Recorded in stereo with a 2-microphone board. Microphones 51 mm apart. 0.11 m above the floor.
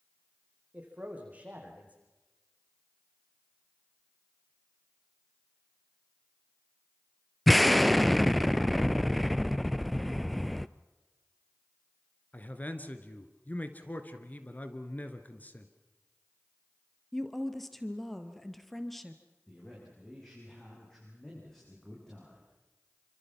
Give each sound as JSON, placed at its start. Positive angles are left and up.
{"t": 0.7, "sound": "a man speaking", "side_deg": -30, "distance_m": 5.5}
{"t": 7.5, "sound": "an explosion", "side_deg": 0, "distance_m": 0.5}
{"t": 12.3, "sound": "a man speaking", "side_deg": 35, "distance_m": 1.8}
{"t": 17.1, "sound": "a woman speaking", "side_deg": 0, "distance_m": 1.9}
{"t": 19.5, "sound": "a man speaking", "side_deg": 10, "distance_m": 7.0}